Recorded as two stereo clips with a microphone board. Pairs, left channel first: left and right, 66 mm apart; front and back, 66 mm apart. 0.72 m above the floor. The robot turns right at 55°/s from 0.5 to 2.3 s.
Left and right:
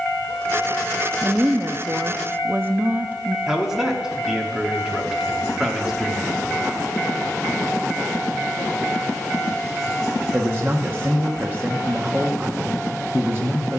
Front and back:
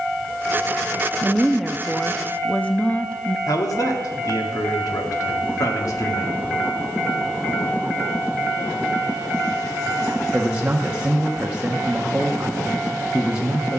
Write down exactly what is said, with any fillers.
The moon, therefore, was not... How was that? The Emperor interrupted him, frowning sternly. There was not a single person in the whole army who was not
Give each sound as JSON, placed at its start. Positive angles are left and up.
{"t": 1.2, "sound": "a woman speaking", "azimuth_deg": -115, "distance_m": 0.6}
{"t": 3.5, "sound": "a man speaking", "azimuth_deg": -5, "distance_m": 1.7}
{"t": 10.3, "sound": "a man speaking", "azimuth_deg": -120, "distance_m": 0.9}